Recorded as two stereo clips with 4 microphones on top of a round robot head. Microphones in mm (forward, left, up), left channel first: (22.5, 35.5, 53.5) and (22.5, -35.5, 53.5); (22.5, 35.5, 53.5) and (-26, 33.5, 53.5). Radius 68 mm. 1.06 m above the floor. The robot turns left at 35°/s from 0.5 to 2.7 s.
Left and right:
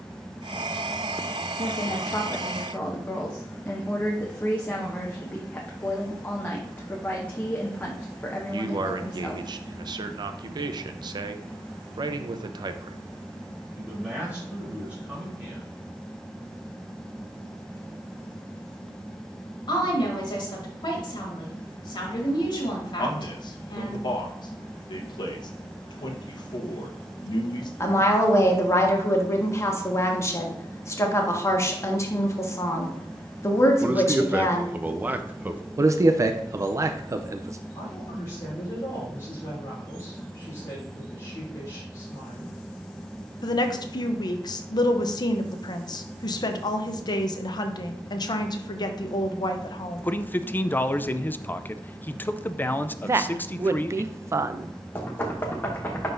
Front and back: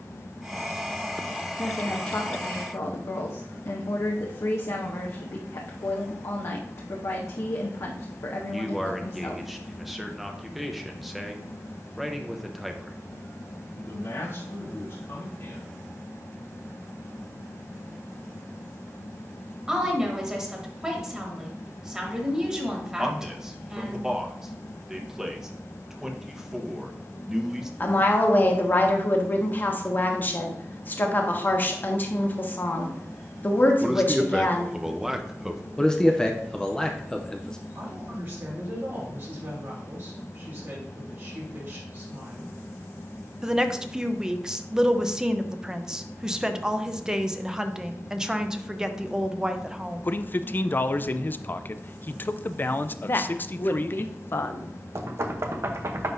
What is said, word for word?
Nessie had chocolate eggs for all the girls, and ordered that three samovar should be kept boiling all night to provide tea and punch for everyone. You are engaged in a certain occupation, say, writing with a typewriter. The master who is coming in. All I know is I slept quite soundly, sounder than usual, in fact. On this, from the box, they placed twenty-four newly... A mile away, the rider who had ridden past the wagon shed struck up a harsh, untuneful song, the words of which began... Of a lack of... What is the effect of a lack of emphasis? I don't understand it at all, Missus Van Raffles, she said with a sheepish smile. For the next few weeks, little was seen of the prince, who spent all his days in hunting and trying to forget the old wife at home. Putting fifteen dollars in his pocket, he took the balance of that sixty-three... That would be fun.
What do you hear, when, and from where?
1.6 s a woman speaking: 60° left, 0.8 m; by 9.4 s 25° left, 0.8 m
8.5 s a man speaking: 90° right, 0.7 m
13.8 s a man speaking: 20° right, 1.8 m
19.7 s a woman speaking: 110° left, 2.5 m
23.0 s a man speaking: 105° left, 1.2 m
27.8 s a woman speaking: 45° left, 1.5 m
33.8 s a man speaking: 105° right, 0.6 m
35.8 s a man speaking: 65° right, 0.5 m
37.8 s a woman speaking: 145° left, 3.5 m
43.4 s a woman speaking: 105° left, 0.7 m
50.0 s a man speaking: 35° left, 0.5 m
53.0 s a woman speaking: 40° right, 0.5 m
55.0 s knocking: 155° left, 0.8 m